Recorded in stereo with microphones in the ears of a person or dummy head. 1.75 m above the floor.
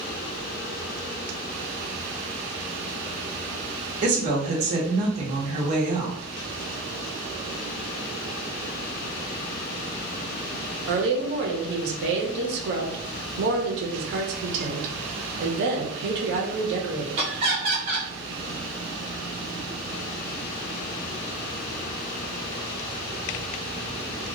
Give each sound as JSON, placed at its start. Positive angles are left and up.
{"t": 4.0, "sound": "a woman speaking", "side_deg": -40, "distance_m": 1.0}
{"t": 10.9, "sound": "a woman speaking", "side_deg": -65, "distance_m": 0.7}
{"t": 17.2, "sound": "laughter", "side_deg": -35, "distance_m": 0.8}